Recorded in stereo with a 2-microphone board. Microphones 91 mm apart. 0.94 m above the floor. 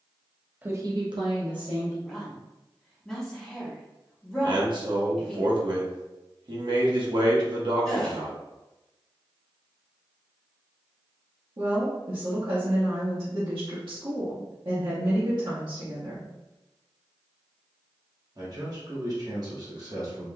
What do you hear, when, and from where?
0.6 s a woman speaking: 20° right (ahead or behind), 0.7 m; by 1.9 s 55° right (ahead or behind), 1.4 m
2.0 s a woman speaking: 5° left (ahead or behind), 0.9 m
4.4 s a man speaking: 55° right (ahead or behind), 1.0 m
7.8 s a gasp: 5° left (ahead or behind), 1.9 m
11.6 s a woman speaking: 55° right (ahead or behind), 1.1 m
18.4 s a man speaking: 45° right (ahead or behind), 1.6 m